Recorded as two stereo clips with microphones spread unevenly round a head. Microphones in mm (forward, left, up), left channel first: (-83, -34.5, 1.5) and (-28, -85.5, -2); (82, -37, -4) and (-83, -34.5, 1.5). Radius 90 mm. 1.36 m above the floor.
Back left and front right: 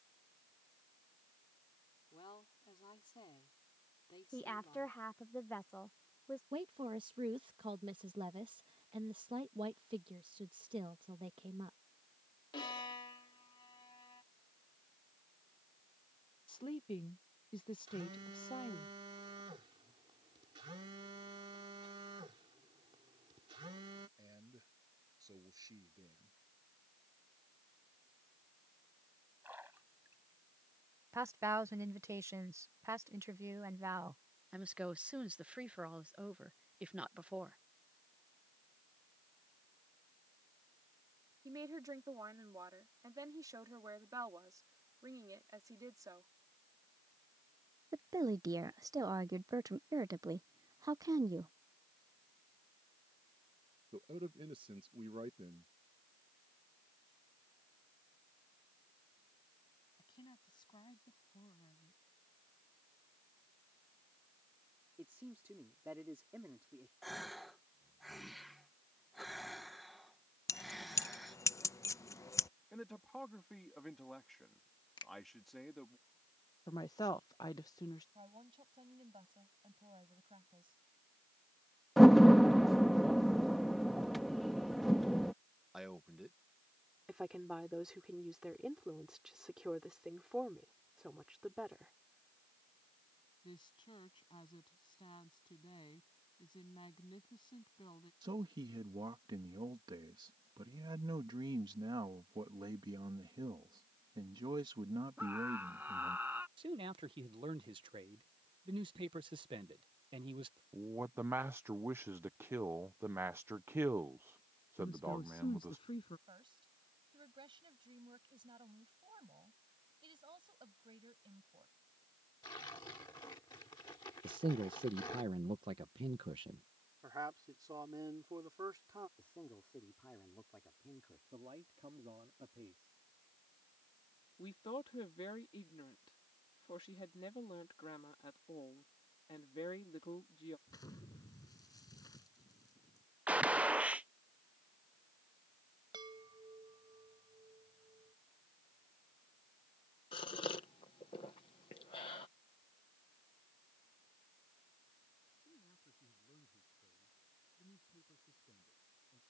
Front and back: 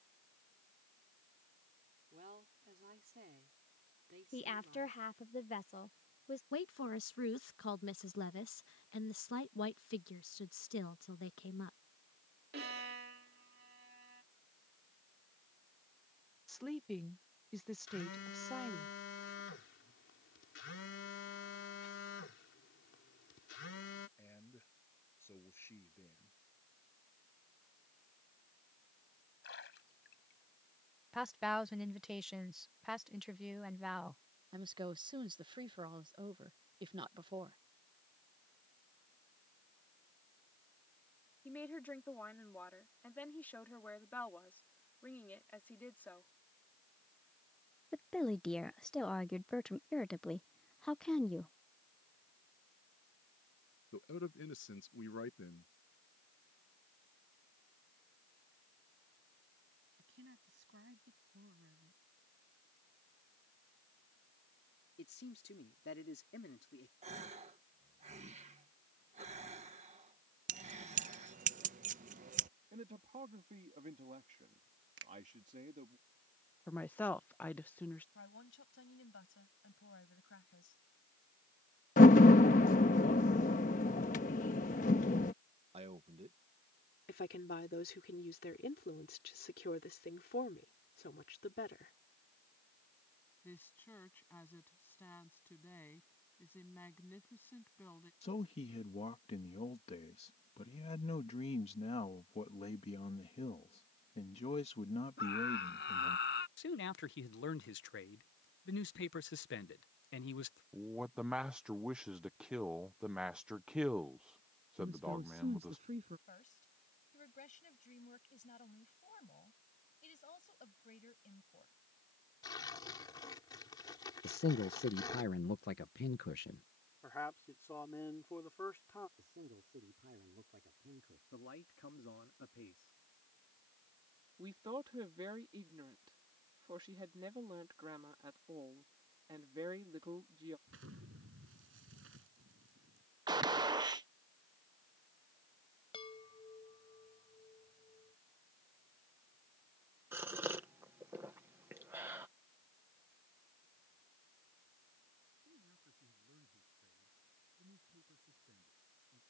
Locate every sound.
2.1 s a woman speaking: 125° left; by 5.0 s 150° left
4.3 s a woman speaking: 55° left
6.5 s a woman speaking: 5° left
12.5 s a violin: 140° left
16.5 s a woman speaking: 90° left
17.9 s a phone buzzing: 10° right
24.2 s a man speaking: 75° right
29.4 s a splash: 35° left
31.1 s a woman speaking: 95° right
34.5 s a woman speaking: 120° right
41.5 s a woman speaking: 80° right
47.9 s a woman speaking: 85° right
53.9 s a man speaking: 5° right
60.0 s a woman speaking: 145° left
65.0 s a man speaking: 35° left
67.0 s a gasp: 130° right
70.5 s keys jangling: 160° left
72.7 s a man speaking: 135° right
75.0 s a finger snap: 150° left
76.7 s a woman speaking: 80° left
78.2 s a woman speaking: 5° left
82.0 s a door slam: 50° left
85.7 s a man speaking: 130° right
87.1 s a woman speaking: 45° left
93.4 s a woman speaking: 80° left
98.2 s a man speaking: 55° right
105.2 s a scream: 40° left
106.6 s a man speaking: 10° right
110.7 s a man speaking: 95° right
114.8 s a woman speaking: 120° left
116.3 s a woman speaking: 45° right
122.4 s tearing paper: 70° left
124.2 s a man speaking: 30° right
127.0 s a man speaking: 75° right
129.2 s a man speaking: 155° right
131.3 s a man speaking: 5° left
134.4 s a woman speaking: 110° left
140.7 s an explosion: 170° left
143.3 s a gunshot: 115° right
145.9 s a chime: 60° right
150.1 s a gasp: 100° left
155.4 s a man speaking: 160° left